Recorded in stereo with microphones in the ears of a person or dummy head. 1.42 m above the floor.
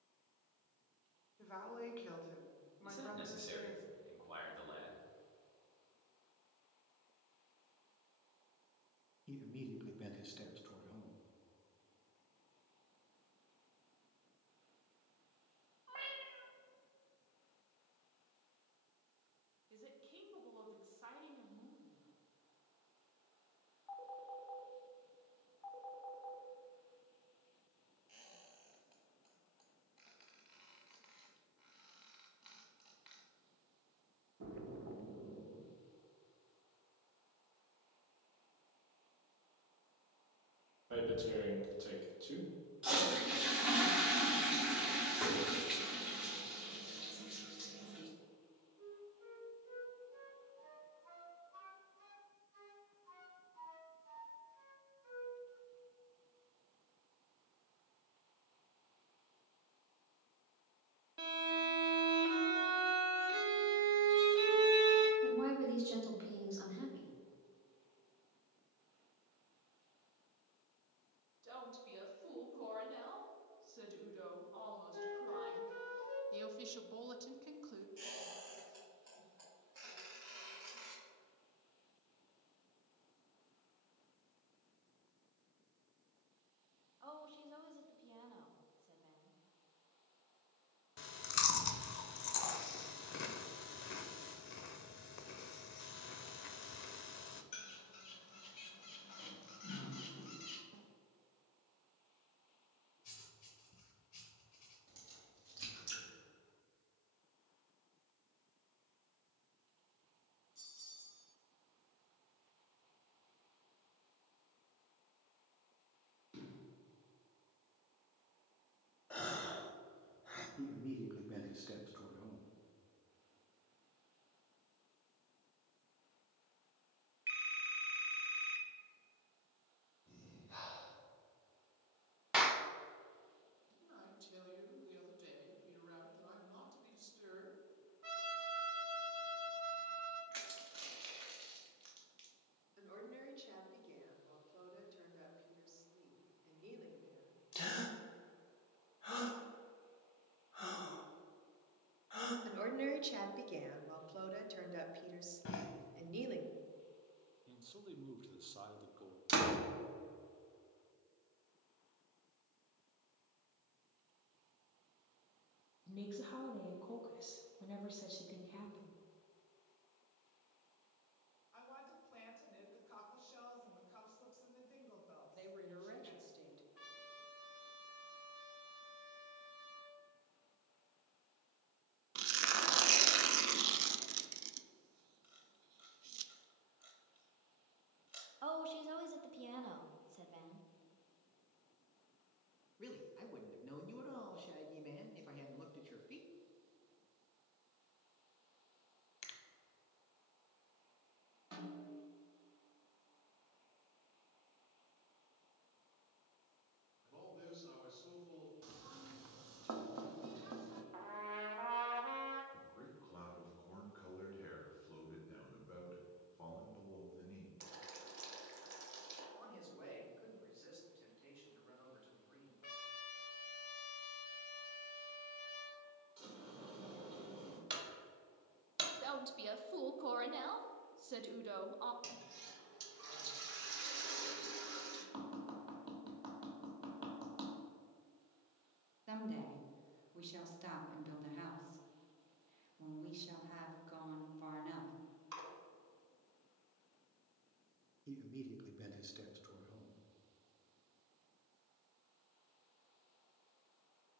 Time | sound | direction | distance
1.4 | a woman speaking | 10° left (ahead or behind) | 1.1 m
2.8 | a man speaking | 25° right (ahead or behind) | 1.8 m
9.3 | a man speaking | 5° right (ahead or behind) | 1.0 m
15.9 | a cat meowing | 30° right (ahead or behind) | 1.8 m
19.7 | a woman speaking | 30° right (ahead or behind) | 1.2 m
23.9 | a phone ringing | 10° left (ahead or behind) | 0.8 m
28.1 | a squeak | 5° right (ahead or behind) | 1.2 m
34.4 | a splash | 60° right (ahead or behind) | 0.7 m
40.9 | tearing paper | 65° right (ahead or behind) | 1.7 m
42.8 | a toilet flushing | 5° right (ahead or behind) | 1.0 m
48.8 | a flute | 15° right (ahead or behind) | 1.8 m
61.2 | a violin | 25° right (ahead or behind) | 0.7 m
65.2 | a woman speaking | 15° right (ahead or behind) | 1.6 m
71.4 | a woman speaking | 75° right (ahead or behind) | 2 m
74.9 | a flute | 55° right (ahead or behind) | 1.3 m
76.3 | a woman speaking | 80° right | 0.8 m
78.0 | a squeak | 55° right (ahead or behind) | 2.0 m
87.0 | a woman speaking | 20° right (ahead or behind) | 0.8 m
91.0 | chewing | 55° left (ahead or behind) | 0.5 m
97.5 | a bird | 35° left (ahead or behind) | 0.9 m
100.7 | a snare drum | 75° right (ahead or behind) | 1.1 m
103.0 | writing | 35° left (ahead or behind) | 0.6 m
104.9 | a crack | 60° right (ahead or behind) | 2.0 m
110.5 | a bell | centre (ahead or behind) | 1.7 m
116.3 | an explosion | 30° right (ahead or behind) | 1.7 m
119.1 | a gasp | 5° left (ahead or behind) | 0.5 m
120.6 | a man speaking | 10° right (ahead or behind) | 0.6 m
127.3 | a phone ringing | 15° right (ahead or behind) | 0.6 m
130.1 | breathing | 10° left (ahead or behind) | 1.4 m
132.3 | a clap | 5° right (ahead or behind) | 0.6 m
133.7 | a man speaking | 80° right | 1.9 m
138.0 | a trumpet | 65° right (ahead or behind) | 2 m
140.3 | crushing | 30° right (ahead or behind) | 1.0 m
142.8 | a woman speaking | 50° right (ahead or behind) | 1.6 m
147.5 | a gasp | 25° left (ahead or behind) | 0.9 m
152.4 | a woman speaking | 45° right (ahead or behind) | 0.8 m
155.4 | a door slam | 50° left (ahead or behind) | 0.7 m
157.5 | a man speaking | 25° right (ahead or behind) | 0.6 m
159.3 | a door slam | 55° right (ahead or behind) | 1.1 m
165.9 | a woman speaking | centre (ahead or behind) | 1.2 m
171.5 | a woman speaking | 10° left (ahead or behind) | 2 m
175.3 | a woman speaking | 60° right (ahead or behind) | 1.0 m
176.8 | a trumpet | centre (ahead or behind) | 0.7 m
182.2 | tearing paper | 75° right (ahead or behind) | 0.5 m
185.2 | a camera shutter | 10° right (ahead or behind) | 1.0 m
188.4 | a woman speaking | 40° right (ahead or behind) | 0.6 m
192.8 | a man speaking | centre (ahead or behind) | 1.2 m
199.2 | a finger snap | 35° left (ahead or behind) | 0.6 m
201.5 | a snare drum | 25° right (ahead or behind) | 1.9 m
207.0 | a man speaking | 30° right (ahead or behind) | 1.8 m
208.6 | knocking | 75° right (ahead or behind) | 0.8 m
210.9 | a trumpet | 30° right (ahead or behind) | 0.7 m
212.5 | a man speaking | 10° left (ahead or behind) | 1.0 m
217.6 | boiling | 55° right (ahead or behind) | 2.0 m
219.4 | a man speaking | 10° right (ahead or behind) | 2.0 m
222.6 | a trumpet | 40° left (ahead or behind) | 0.8 m
226.2 | a sliding door | 30° right (ahead or behind) | 1.5 m
227.7 | a clunk | 25° right (ahead or behind) | 1.3 m
229.0 | a woman speaking | 50° right (ahead or behind) | 0.6 m
232.0 | a toilet flushing | 65° right (ahead or behind) | 1.1 m
235.1 | tapping | 25° right (ahead or behind) | 1.3 m
239.1 | a woman speaking | 40° right (ahead or behind) | 1.3 m
245.3 | a splash | 75° right (ahead or behind) | 2 m
248.1 | a man speaking | 20° right (ahead or behind) | 0.7 m